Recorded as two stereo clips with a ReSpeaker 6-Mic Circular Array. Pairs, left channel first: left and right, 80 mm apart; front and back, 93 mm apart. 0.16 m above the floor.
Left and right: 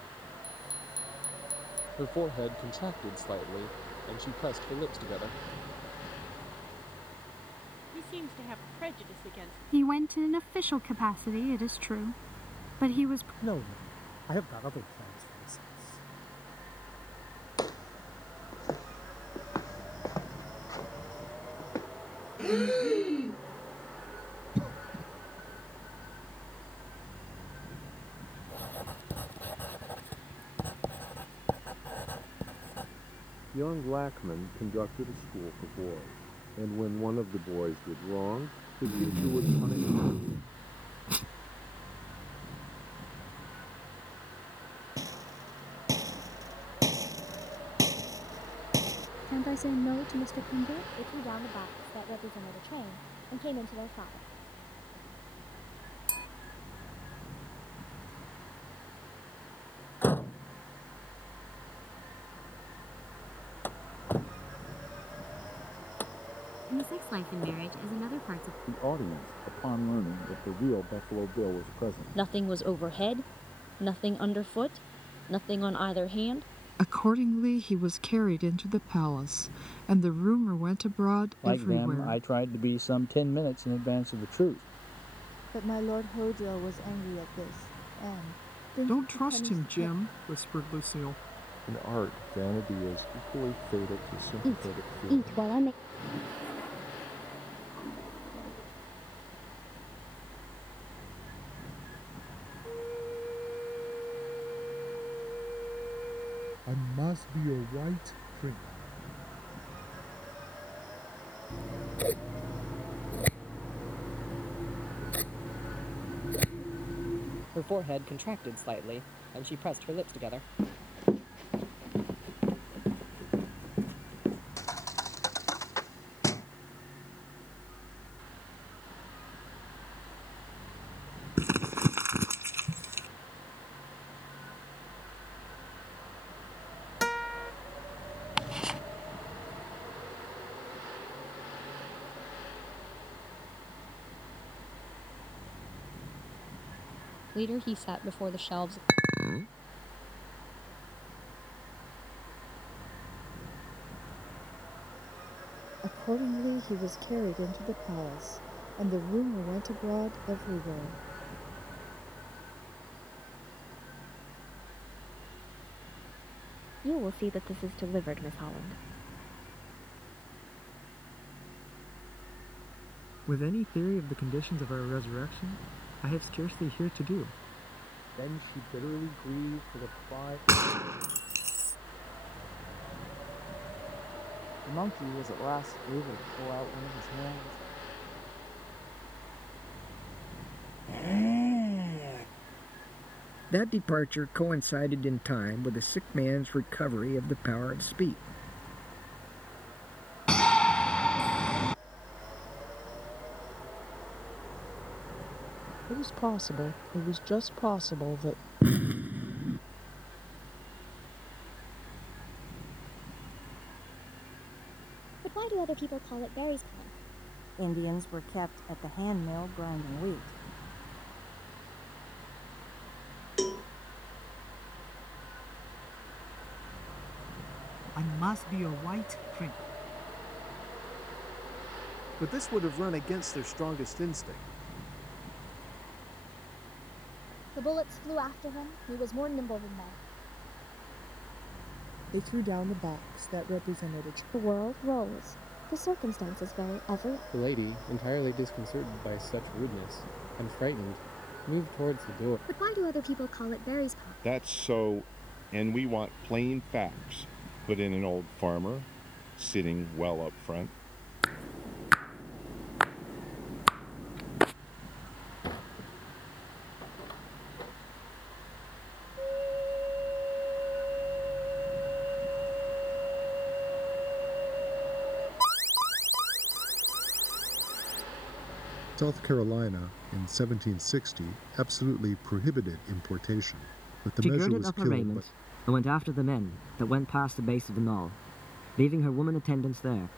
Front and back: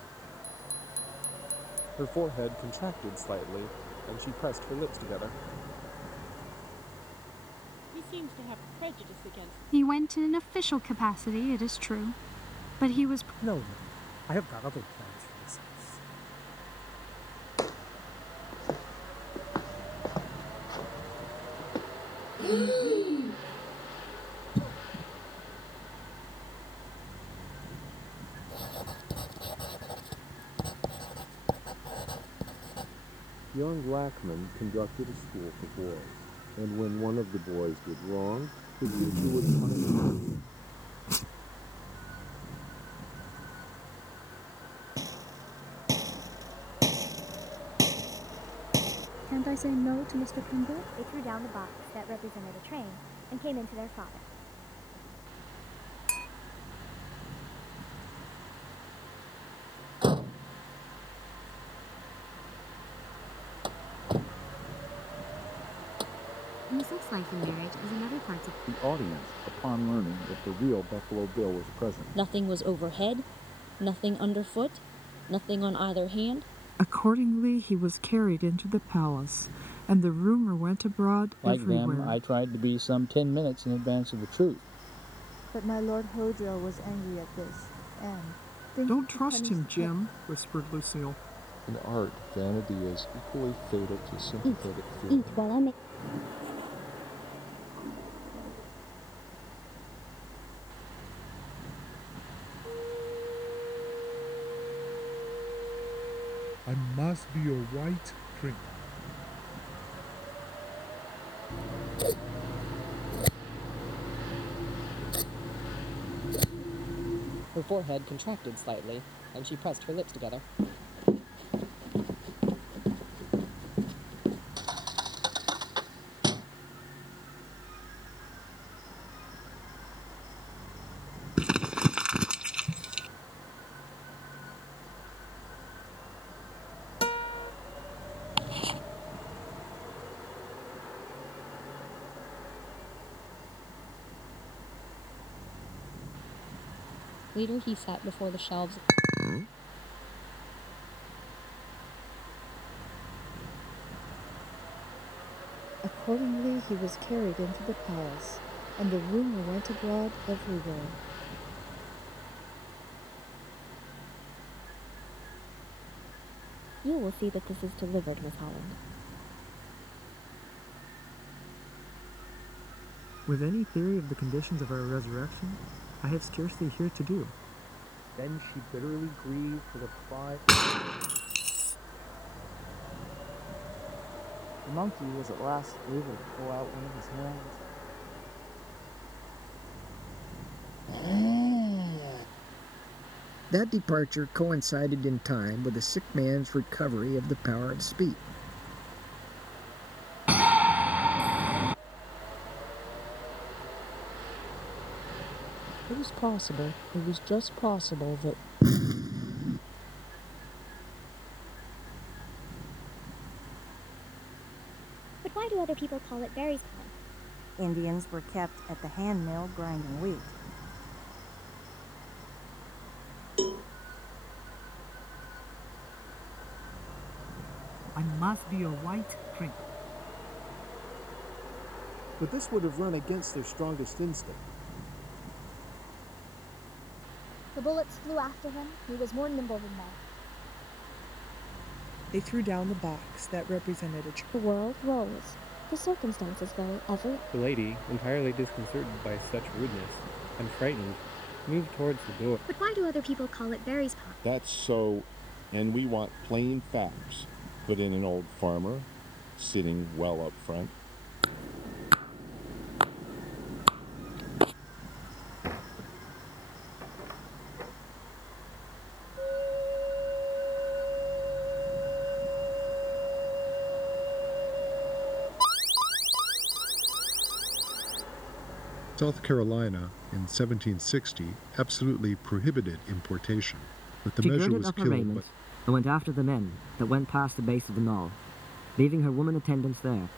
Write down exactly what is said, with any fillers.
Her forehead contracted slightly, and she pressed her lips together. He seems to have prejudice against me. He went in an official capacity, it is true, but he was... No, no. I have got other plans for this house. Young Lackman conducted a school for boys, and when one of the boys did wrong, the teacher would punish him. Can't I say no to Mister Pembroke? They threw down the box that represented a train and came into their father. Sex life in marriage is another part of the audience upon learning that the real Buffalo Bill was present. Nothing was overhead, nothing underfoot, nothing on either hand. Accordingly, he was carried into the palace, and the rumor went abroad like everywhere. Like them, I tried to be some ten minutes in advance of the truth. But my Lord Hodrill was angry at this, and... Don't trust him, Jim, whispered Lucille. In art, vanity is equally fatal to sympathetic feeling. Eat while I make... I must be a white prince. Her forehead contracted slightly, and she pressed her lips together. Later, he sat before the shelves. Accordingly, he was carried into the palace, and the rumor went abroad everywhere. You will see that this is delivered, Miss Holland. With any theory of the conditions of our resurrection, I have scarcely here to do. Then she bitterly grieved for the pride. The monkey was at last able to pull out one of his hands. That departure coincided in time with the sick man's recovery of the power of speech. It was possible, it was just possible that... But why do other people call it Barry's Pond? Indians were kept at the hand mill grinding wheat. I must be a white prince. But this would have run against their strongest instinct. The bullets flew after him. He was more nimble than they. They threw down the box that represented a... The world rolls. The circumstances vary every... The lady, entirely disconcerted by such rudeness, and frightened, moved towards the door. But why do other people call it Barry's Pond? That's so, and we want plain facts. Put in an old farmer, sitting well up front. South Carolina in seventeen sixty absolutely prohibited importation, but the she measure was up her raiment and went after the men that went past the base of the knoll, leaving her woman attendants there.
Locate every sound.
0.4 s a bicycle bell: 115° left; by 1.9 s 120° left
2.0 s a man speaking: 60° left
7.9 s a woman speaking: 175° right
9.7 s a woman speaking: 70° right
13.4 s a man speaking: 65° left
17.6 s footsteps: 50° left; by 21.9 s 45° left
22.4 s breathing: 10° left
24.6 s a cough: 10° right
28.5 s writing: 25° left
33.5 s a man speaking: 165° right
38.9 s tape being pulled: 30° right
45.0 s a rattle: 130° right
49.3 s a woman speaking: 130° left
51.0 s a woman speaking: 115° left
56.1 s a bell: 80° left
60.0 s a door slam: 155° left
66.7 s a woman speaking: 145° right
68.7 s a man speaking: 100° left
72.2 s a woman speaking: 165° left
76.8 s a woman speaking: 160° right
81.4 s a man speaking: 140° left
85.5 s a woman speaking: 55° left
88.9 s a woman speaking: 50° left
91.7 s a man speaking: 30° left
94.4 s a woman speaking: 5° left
95.8 s a toilet flushing: 160° left
102.6 s a flute: 170° left
106.7 s a man speaking: 90° right
111.5 s scissors: 25° left
117.5 s a man speaking: 155° right
120.6 s running footsteps: straight behind; by 124.4 s 150° right
124.6 s a thud: 140° left
131.4 s crumpling: 105° right
137.0 s a guitar: straight ahead
138.4 s ticking: 170° right
147.3 s a woman speaking: 5° right
148.9 s a clink: 140° right
155.8 s a woman speaking: 125° right
166.8 s a woman speaking: 170° right
173.3 s a man speaking: 145° left
178.2 s a man speaking: 125° left
180.5 s a gunshot: 85° right
184.7 s a woman speaking: 130° left
190.9 s a blender: 30° left
193.5 s a man speaking: 150° left
200.3 s a shout: 145° left
205.9 s a woman speaking: 10° left
208.6 s an explosion: 150° right
215.2 s a woman speaking: 105° left
217.6 s a woman speaking: 120° left
223.4 s a cowbell: straight behind
227.9 s a man speaking: 160° left
232.2 s a man speaking: 175° right
237.6 s a woman speaking: 50° left
242.1 s a woman speaking: 90° right
244.3 s a woman speaking: 40° left
247.3 s a man speaking: 70° left
252.5 s a woman speaking: 80° left
254.2 s a man speaking: 165° right
261.2 s a clap: straight behind
265.4 s a sliding door: 125° left
269.2 s a flute: 150° right
275.4 s an alarm: 40° left
279.0 s a man speaking: 75° right
284.2 s a man speaking: 140° left